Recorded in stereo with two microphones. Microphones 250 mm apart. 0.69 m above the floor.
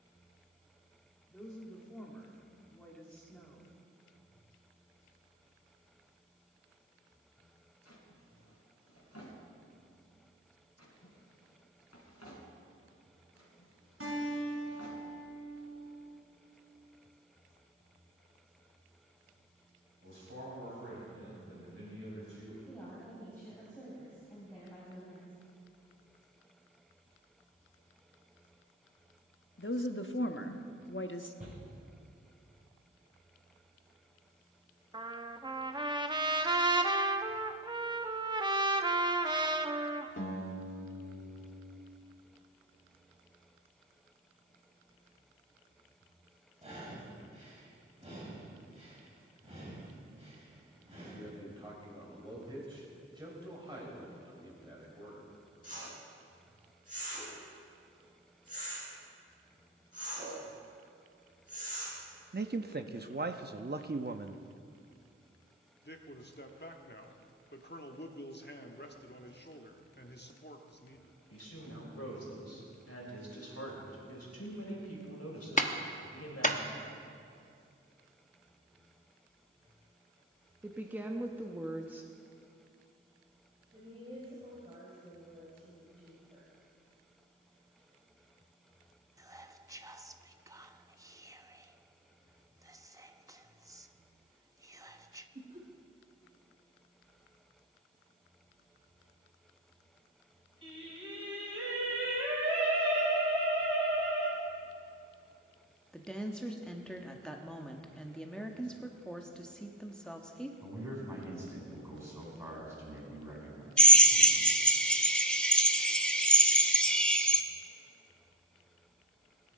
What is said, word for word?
Those of the former, white as snow. Was far more afraid of him than of any other Jew. They are a nation of servants, and thereby servants. Those of the former, white as... Jump to a high level if that were. Make him think his wife is a lucky woman. Dick would have stepped back now, but Colonel Woodville's hand rested on his shoulder, and his support was needed. He soon outgrows this, and is disheartened as too many people notice it. He imagined. It began with the words, the municipal guards will go to Jupiter. You have just begun hearing the sentence. You have The dancers entered at that moment, and the Americans were forced to seat themselves here. I wonder if my instinct will go so far as to make me recognize.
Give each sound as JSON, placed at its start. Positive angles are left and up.
{"t": 1.3, "sound": "a woman speaking", "side_deg": 5, "distance_m": 2.0}
{"t": 7.8, "sound": "a drawer", "side_deg": 85, "distance_m": 2.5}
{"t": 14.0, "sound": "a guitar", "side_deg": -60, "distance_m": 4.0}
{"t": 20.0, "sound": "a man speaking", "side_deg": -55, "distance_m": 5.0}
{"t": 22.7, "sound": "a woman speaking", "side_deg": 5, "distance_m": 3.5}
{"t": 29.6, "sound": "a woman speaking", "side_deg": 55, "distance_m": 0.8}
{"t": 31.4, "sound": "a shout", "side_deg": -35, "distance_m": 4.0}
{"t": 34.9, "sound": "a trumpet", "side_deg": -20, "distance_m": 0.6}
{"t": 40.2, "sound": "a guitar", "side_deg": 55, "distance_m": 1.8}
{"t": 46.6, "sound": "breathing", "side_deg": -25, "distance_m": 3.5}
{"t": 51.0, "sound": "a man speaking", "side_deg": -20, "distance_m": 3.5}
{"t": 55.6, "sound": "a whoosh", "side_deg": -30, "distance_m": 4.5}
{"t": 62.3, "sound": "a man speaking", "side_deg": -40, "distance_m": 0.6}
{"t": 65.8, "sound": "a man speaking", "side_deg": 45, "distance_m": 1.1}
{"t": 71.3, "sound": "a woman speaking", "side_deg": 75, "distance_m": 3.5}
{"t": 75.6, "sound": "a clap", "side_deg": 30, "distance_m": 0.8}
{"t": 80.6, "sound": "a woman speaking", "side_deg": -5, "distance_m": 0.7}
{"t": 83.7, "sound": "a woman speaking", "side_deg": -25, "distance_m": 3.0}
{"t": 89.2, "sound": "whispering", "side_deg": -15, "distance_m": 0.5}
{"t": 95.3, "sound": "laughter", "side_deg": -30, "distance_m": 1.4}
{"t": 100.6, "sound": "singing", "side_deg": -20, "distance_m": 4.5}
{"t": 105.9, "sound": "a woman speaking", "side_deg": 5, "distance_m": 0.9}
{"t": 110.6, "sound": "a man speaking", "side_deg": -10, "distance_m": 4.5}
{"t": 113.8, "sound": "a drill", "side_deg": 5, "distance_m": 0.6}